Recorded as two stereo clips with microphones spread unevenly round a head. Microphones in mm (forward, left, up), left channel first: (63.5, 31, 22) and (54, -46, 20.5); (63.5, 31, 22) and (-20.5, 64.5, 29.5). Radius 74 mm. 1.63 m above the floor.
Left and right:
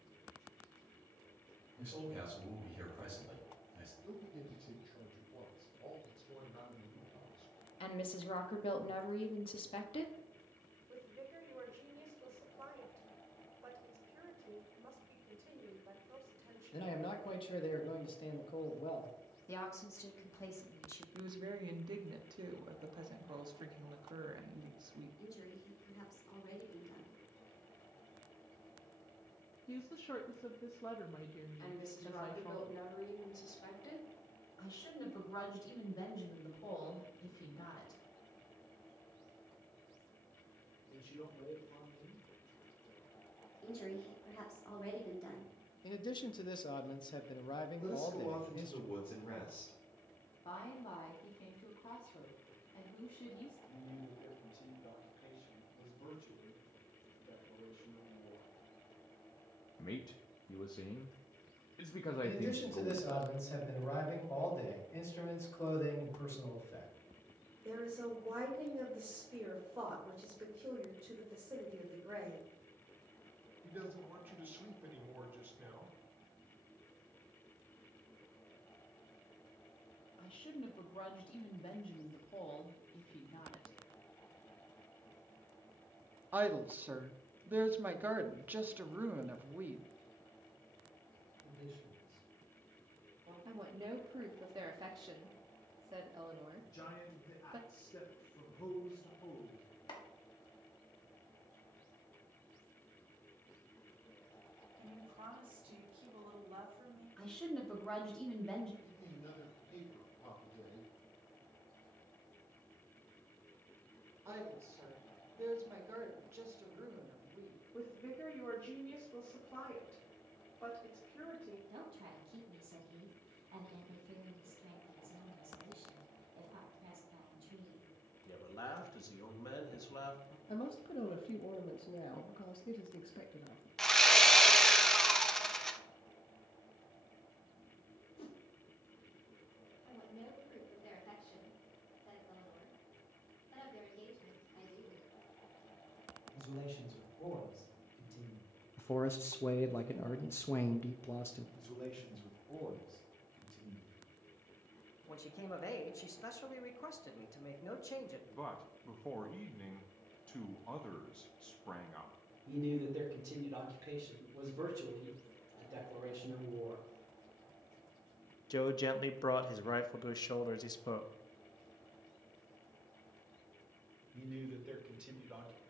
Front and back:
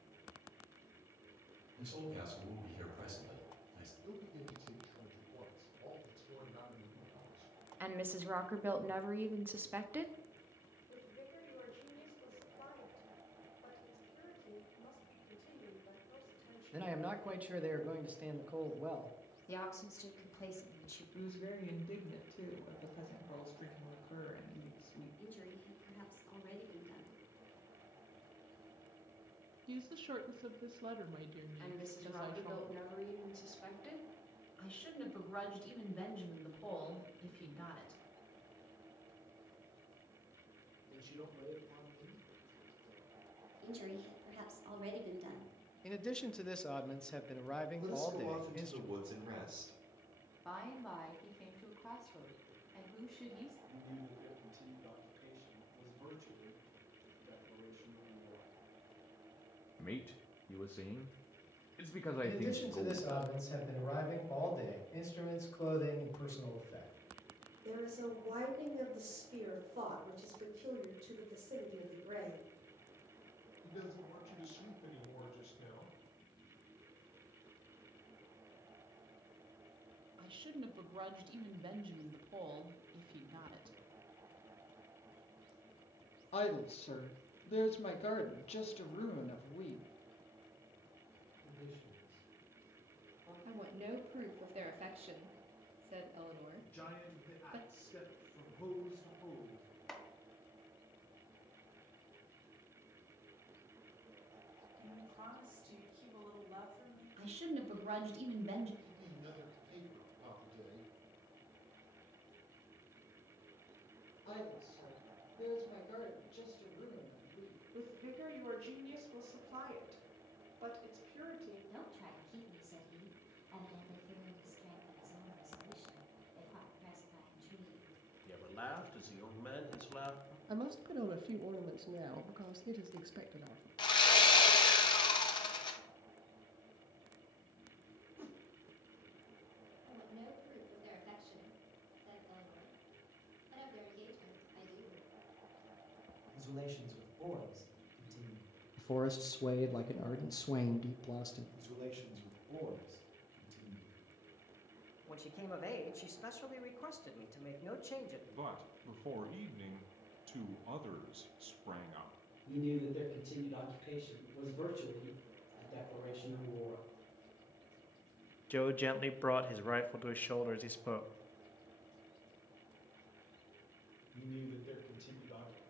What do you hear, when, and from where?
1.8 s a man speaking: 170° right, 3 m
4.0 s a man speaking: 165° left, 2.5 m
7.8 s a woman speaking: 90° left, 0.8 m
10.9 s a woman speaking: 50° right, 3 m
16.7 s a man speaking: 85° left, 1.0 m
19.5 s a woman speaking: 35° left, 1.6 m
21.1 s a woman speaking: 70° right, 1.0 m
25.2 s a woman speaking: 45° left, 2.5 m
29.7 s a woman speaking: 150° left, 0.6 m
31.6 s a woman speaking: 60° left, 3.5 m
34.6 s a woman speaking: 55° left, 4.5 m
40.9 s a man speaking: 120° left, 1.6 m
43.6 s a woman speaking: 150° left, 1.4 m
45.8 s a man speaking: 60° left, 0.7 m
47.8 s a man speaking: 130° left, 2 m
50.5 s a woman speaking: 65° left, 1.3 m
53.7 s a man speaking: 105° left, 4 m
59.8 s a man speaking: 50° left, 0.6 m
62.2 s a man speaking: 30° left, 3 m
67.7 s a woman speaking: 170° right, 2.5 m
73.6 s a man speaking: 35° right, 2 m
80.2 s a woman speaking: 130° left, 0.9 m
86.3 s a woman speaking: 30° right, 0.9 m
91.4 s a man speaking: 130° right, 4 m
93.5 s a woman speaking: 160° right, 0.8 m
96.6 s a man speaking: 45° left, 1.4 m
99.9 s chopping: 65° left, 1.3 m
104.8 s a woman speaking: 145° right, 1.5 m
107.2 s a woman speaking: 165° left, 1.0 m
108.8 s a man speaking: 145° left, 2.5 m
114.2 s a woman speaking: 45° right, 2.5 m
117.7 s a woman speaking: 155° left, 1.9 m
121.7 s a woman speaking: 115° right, 1.8 m
128.2 s a man speaking: 50° left, 1.2 m
130.5 s a woman speaking: 125° left, 0.6 m
133.8 s sawing: straight ahead, 0.7 m
138.2 s a whoosh: 90° left, 0.9 m
139.8 s a woman speaking: 140° left, 1.8 m
146.3 s a man speaking: 105° left, 2.5 m
148.8 s a man speaking: 25° left, 0.5 m
151.6 s a man speaking: 165° left, 1.3 m
155.1 s a man speaking: 35° left, 1.1 m
158.3 s a man speaking: 165° left, 0.7 m
162.5 s a man speaking: 50° right, 1.8 m
168.5 s a man speaking: 50° left, 0.6 m
174.1 s a man speaking: 20° right, 3 m